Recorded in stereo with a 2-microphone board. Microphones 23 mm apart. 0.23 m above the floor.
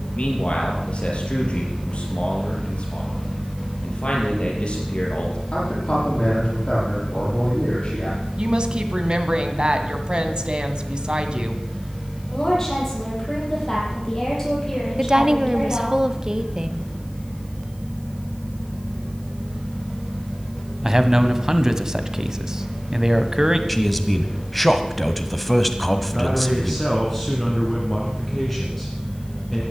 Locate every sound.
0.1 s a man speaking: 55° left (ahead or behind), 5 m
5.5 s a man speaking: 45° left (ahead or behind), 8 m
8.4 s a woman speaking: 40° right (ahead or behind), 1.9 m
12.3 s a woman speaking: 25° left (ahead or behind), 8 m
15.0 s a woman speaking: 30° right (ahead or behind), 1.0 m
20.8 s a man speaking: 25° right (ahead or behind), 1.4 m
23.7 s a man speaking: centre (ahead or behind), 1.4 m
26.0 s a man speaking: 5° right (ahead or behind), 2.5 m